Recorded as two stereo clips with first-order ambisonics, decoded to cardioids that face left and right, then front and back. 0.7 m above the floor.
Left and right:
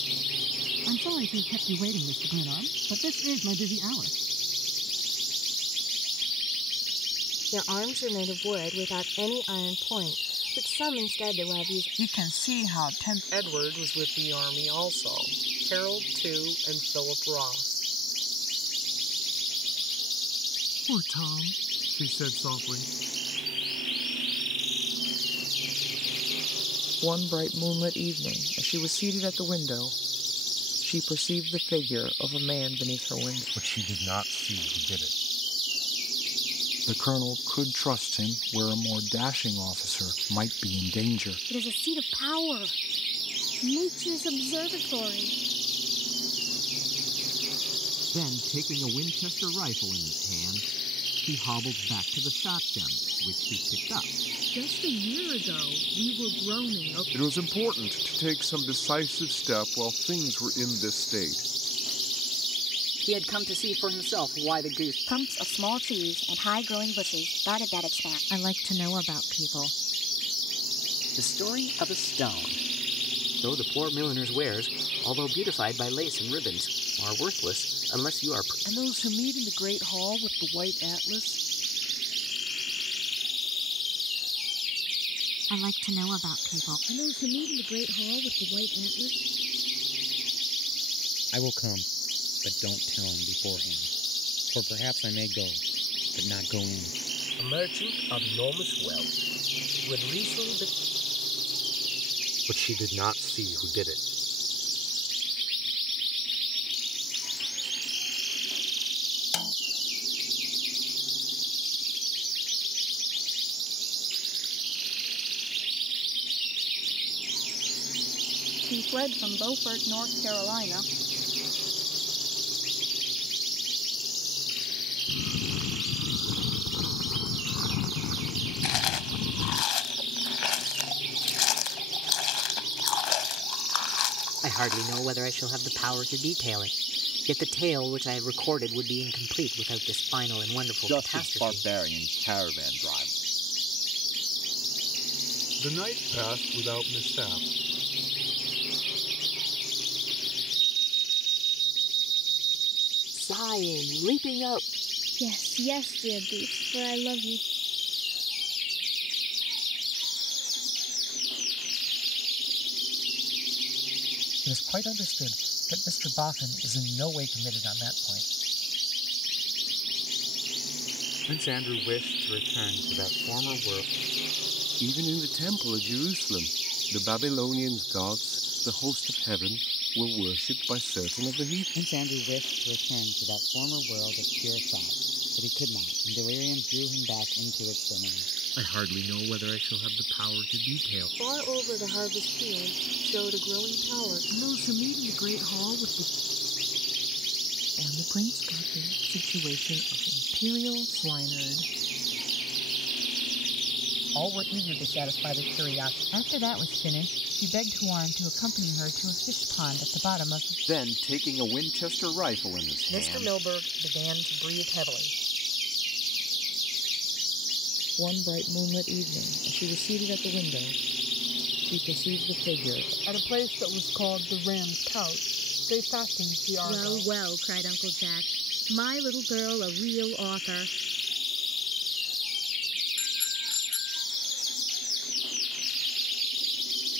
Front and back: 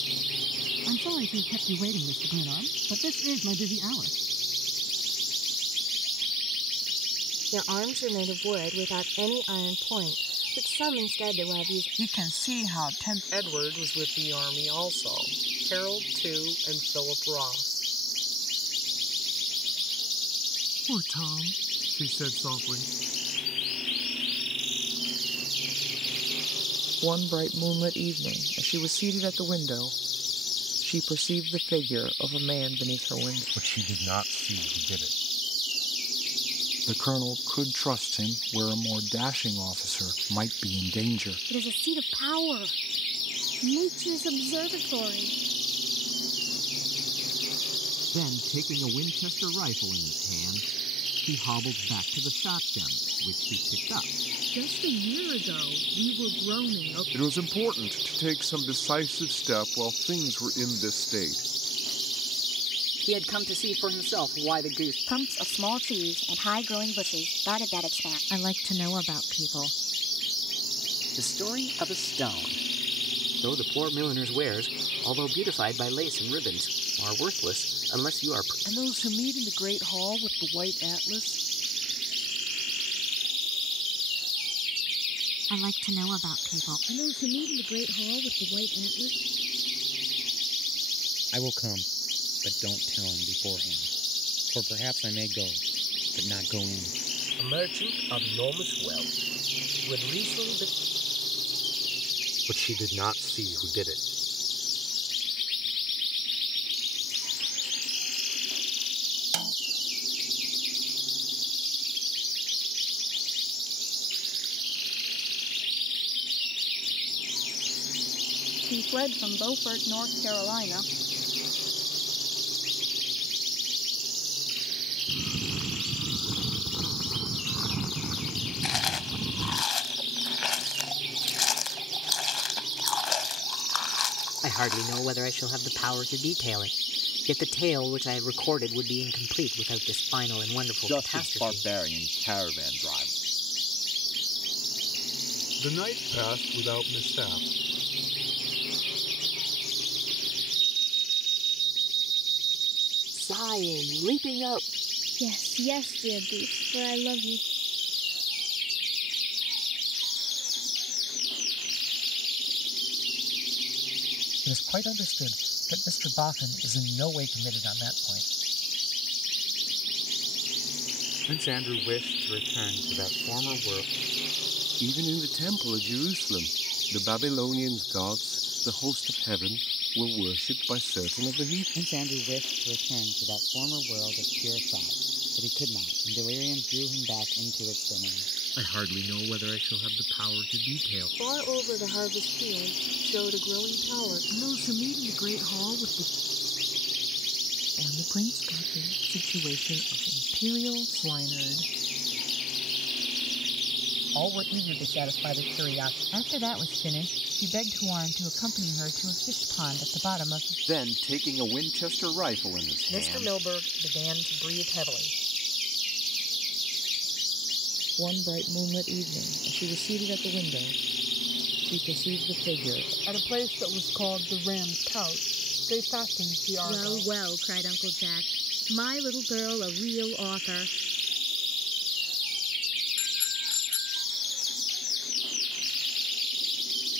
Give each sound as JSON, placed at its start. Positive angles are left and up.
{"t": 0.9, "sound": "a man speaking", "azimuth_deg": -130}
{"t": 7.5, "sound": "a woman speaking", "azimuth_deg": 155}
{"t": 12.0, "sound": "a woman speaking", "azimuth_deg": 90}
{"t": 13.3, "sound": "a woman speaking", "azimuth_deg": -110}
{"t": 20.9, "sound": "a man speaking", "azimuth_deg": 90}
{"t": 27.0, "sound": "a woman speaking", "azimuth_deg": 160}
{"t": 33.5, "sound": "a man speaking", "azimuth_deg": -170}
{"t": 36.9, "sound": "a man speaking", "azimuth_deg": 100}
{"t": 41.5, "sound": "a woman speaking", "azimuth_deg": 170}
{"t": 48.1, "sound": "a man speaking", "azimuth_deg": -160}
{"t": 54.5, "sound": "a woman speaking", "azimuth_deg": -170}
{"t": 57.1, "sound": "a man speaking", "azimuth_deg": -165}
{"t": 63.1, "sound": "a man speaking", "azimuth_deg": -145}
{"t": 65.1, "sound": "a woman speaking", "azimuth_deg": 60}
{"t": 68.3, "sound": "a woman speaking", "azimuth_deg": 55}
{"t": 71.2, "sound": "a man speaking", "azimuth_deg": 95}
{"t": 73.4, "sound": "a man speaking", "azimuth_deg": 145}
{"t": 78.7, "sound": "a man speaking", "azimuth_deg": 60}
{"t": 85.5, "sound": "a woman speaking", "azimuth_deg": -130}
{"t": 86.9, "sound": "a man speaking", "azimuth_deg": 50}
{"t": 91.3, "sound": "a man speaking", "azimuth_deg": 95}
{"t": 97.4, "sound": "a man speaking", "azimuth_deg": 140}
{"t": 102.5, "sound": "a man speaking", "azimuth_deg": -120}
{"t": 109.3, "sound": "a snare drum", "azimuth_deg": 150}
{"t": 118.7, "sound": "a woman speaking", "azimuth_deg": -35}
{"t": 125.1, "sound": "snoring", "azimuth_deg": 110}
{"t": 128.6, "sound": "chewing", "azimuth_deg": 60}
{"t": 134.4, "sound": "a man speaking", "azimuth_deg": -40}
{"t": 140.9, "sound": "a man speaking", "azimuth_deg": -80}
{"t": 145.6, "sound": "a man speaking", "azimuth_deg": -10}
{"t": 150.6, "sound": "an alarm", "azimuth_deg": -130}
{"t": 153.1, "sound": "a woman speaking", "azimuth_deg": 125}
{"t": 155.2, "sound": "a woman speaking", "azimuth_deg": -150}
{"t": 164.5, "sound": "a man speaking", "azimuth_deg": 25}
{"t": 171.3, "sound": "a man speaking", "azimuth_deg": 55}
{"t": 174.8, "sound": "a man speaking", "azimuth_deg": -140}
{"t": 181.8, "sound": "a man speaking", "azimuth_deg": 105}
{"t": 188.6, "sound": "a man speaking", "azimuth_deg": -115}
{"t": 191.2, "sound": "a woman speaking", "azimuth_deg": -30}
{"t": 194.3, "sound": "a man speaking", "azimuth_deg": 70}
{"t": 197.8, "sound": "a woman speaking", "azimuth_deg": -65}
{"t": 204.2, "sound": "a man speaking", "azimuth_deg": -170}
{"t": 206.1, "sound": "a woman speaking", "azimuth_deg": 95}
{"t": 210.7, "sound": "a man speaking", "azimuth_deg": 115}
{"t": 212.9, "sound": "a woman speaking", "azimuth_deg": -80}
{"t": 218.0, "sound": "a woman speaking", "azimuth_deg": 120}
{"t": 223.1, "sound": "a woman speaking", "azimuth_deg": 85}
{"t": 226.6, "sound": "a woman speaking", "azimuth_deg": -115}
{"t": 233.0, "sound": "a bicycle bell", "azimuth_deg": 35}